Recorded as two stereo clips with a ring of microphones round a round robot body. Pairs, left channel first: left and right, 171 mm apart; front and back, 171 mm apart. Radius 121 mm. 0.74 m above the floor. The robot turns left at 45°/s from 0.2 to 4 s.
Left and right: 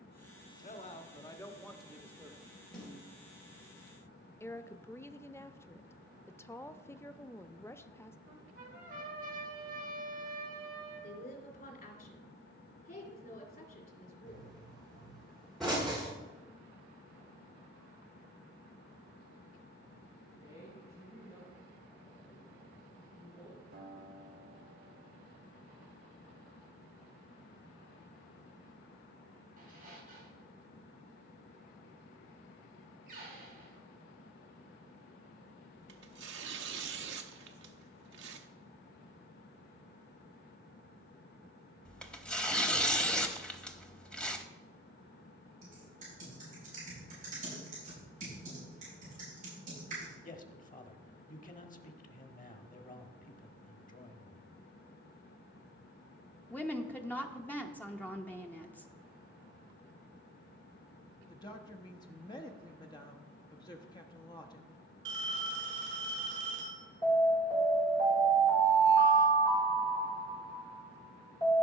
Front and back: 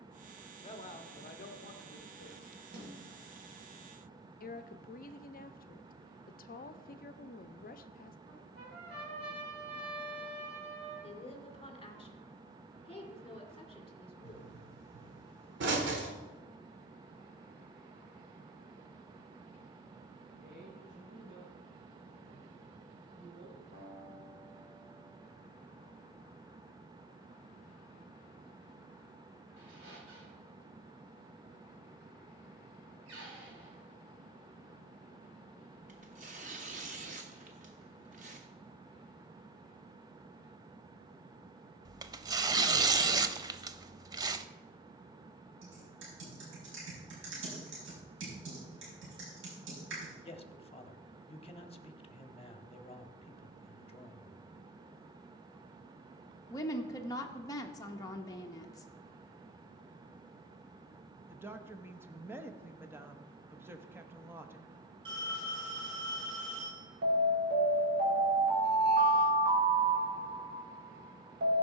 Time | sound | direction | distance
0.6 | a man speaking | 55° left | 1.2 m
2.7 | a snare drum | straight behind | 3 m
4.4 | a woman speaking | 15° left | 0.7 m
8.3 | a trumpet | 140° right | 2.5 m
11.0 | a woman speaking | 60° left | 2.5 m
14.2 | a pop | straight behind | 2.0 m
20.3 | a woman speaking | 165° left | 3.5 m
23.7 | a guitar | 120° right | 2.5 m
29.6 | a squeak | 145° right | 3 m
35.8 | tearing paper | 120° right | 0.7 m
41.9 | tearing paper | 165° left | 0.5 m
45.6 | typing on a keyboard | 155° right | 5 m
50.2 | a man speaking | 55° left | 1.5 m
56.5 | a woman speaking | 25° left | 0.8 m
61.3 | a woman speaking | 120° left | 0.9 m
65.0 | a phone ringing | 110° right | 3.5 m
67.0 | an alarm | 160° left | 4 m